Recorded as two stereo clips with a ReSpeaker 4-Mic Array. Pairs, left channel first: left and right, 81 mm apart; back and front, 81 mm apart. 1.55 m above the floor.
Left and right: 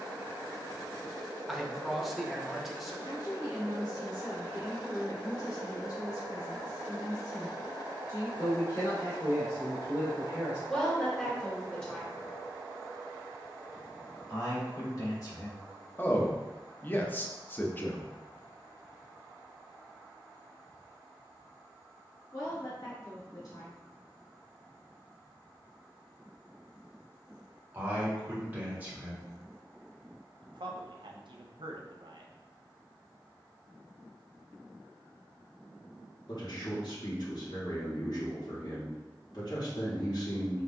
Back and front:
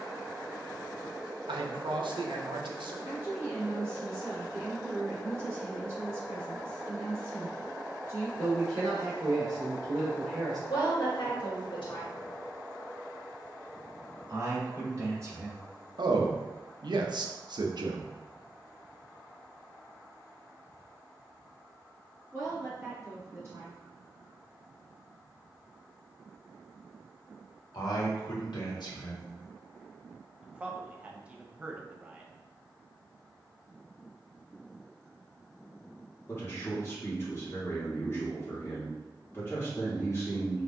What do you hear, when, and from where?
1.5 s a man speaking: straight ahead, 0.7 m
3.0 s a woman speaking: 55° left, 1.9 m
8.4 s a man speaking: 40° left, 1.9 m
10.7 s a woman speaking: 170° left, 1.8 m
14.3 s a man speaking: 50° left, 1.8 m
16.0 s a man speaking: 25° left, 0.6 m
22.3 s a woman speaking: 55° left, 1.9 m
27.7 s a man speaking: 160° right, 1.4 m
30.4 s a man speaking: 75° right, 0.7 m
36.3 s a man speaking: 120° left, 1.2 m